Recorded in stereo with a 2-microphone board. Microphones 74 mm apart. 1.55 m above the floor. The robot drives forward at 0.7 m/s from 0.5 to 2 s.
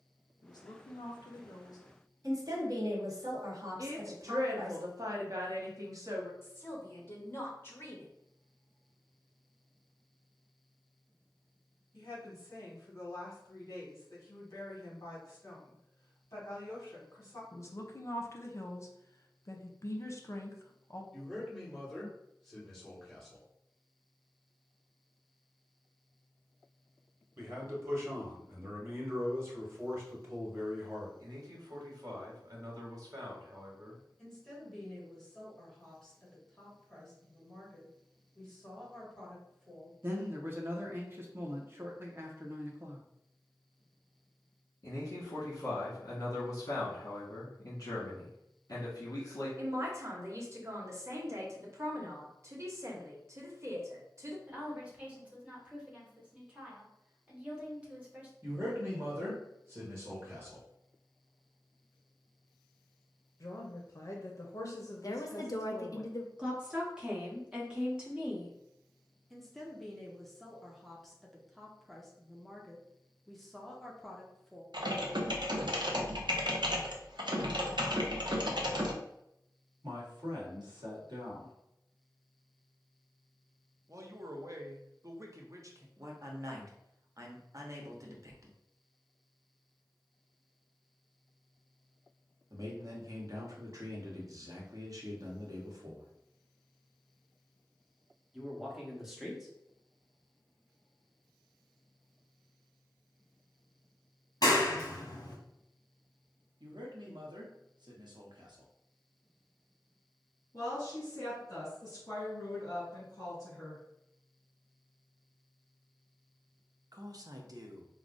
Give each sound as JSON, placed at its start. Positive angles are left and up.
{"t": 0.4, "sound": "a woman speaking", "side_deg": 65, "distance_m": 0.8}
{"t": 2.2, "sound": "a woman speaking", "side_deg": -50, "distance_m": 1.1}
{"t": 3.8, "sound": "a woman speaking", "side_deg": -50, "distance_m": 0.9}
{"t": 6.4, "sound": "a woman speaking", "side_deg": 30, "distance_m": 0.9}
{"t": 11.9, "sound": "a woman speaking", "side_deg": 45, "distance_m": 1.6}
{"t": 17.5, "sound": "a woman speaking", "side_deg": 40, "distance_m": 0.5}
{"t": 21.1, "sound": "a man speaking", "side_deg": 5, "distance_m": 1.5}
{"t": 27.4, "sound": "a man speaking", "side_deg": -35, "distance_m": 1.0}
{"t": 31.2, "sound": "a man speaking", "side_deg": -55, "distance_m": 1.1}
{"t": 34.2, "sound": "a woman speaking", "side_deg": 5, "distance_m": 1.8}
{"t": 40.0, "sound": "a man speaking", "side_deg": -30, "distance_m": 0.5}
{"t": 44.8, "sound": "a man speaking", "side_deg": 55, "distance_m": 1.3}
{"t": 49.6, "sound": "a man speaking", "side_deg": -40, "distance_m": 0.8}
{"t": 54.5, "sound": "a woman speaking", "side_deg": -15, "distance_m": 1.2}
{"t": 58.4, "sound": "a man speaking", "side_deg": -25, "distance_m": 1.2}
{"t": 63.4, "sound": "a woman speaking", "side_deg": 45, "distance_m": 0.5}
{"t": 65.0, "sound": "a woman speaking", "side_deg": 50, "distance_m": 0.6}
{"t": 66.4, "sound": "a woman speaking", "side_deg": -15, "distance_m": 1.0}
{"t": 69.3, "sound": "a woman speaking", "side_deg": 5, "distance_m": 0.6}
{"t": 74.7, "sound": "typing on a keyboard", "side_deg": -85, "distance_m": 0.5}
{"t": 79.8, "sound": "a man speaking", "side_deg": -80, "distance_m": 1.2}
{"t": 83.9, "sound": "a man speaking", "side_deg": -45, "distance_m": 0.6}
{"t": 86.0, "sound": "a man speaking", "side_deg": -45, "distance_m": 0.7}
{"t": 92.5, "sound": "a man speaking", "side_deg": -50, "distance_m": 0.9}
{"t": 98.3, "sound": "a man speaking", "side_deg": -5, "distance_m": 1.1}
{"t": 104.4, "sound": "a clap", "side_deg": 55, "distance_m": 1.0}
{"t": 106.6, "sound": "a man speaking", "side_deg": -75, "distance_m": 0.9}
{"t": 110.5, "sound": "a woman speaking", "side_deg": 45, "distance_m": 2.0}
{"t": 116.9, "sound": "a man speaking", "side_deg": -55, "distance_m": 0.6}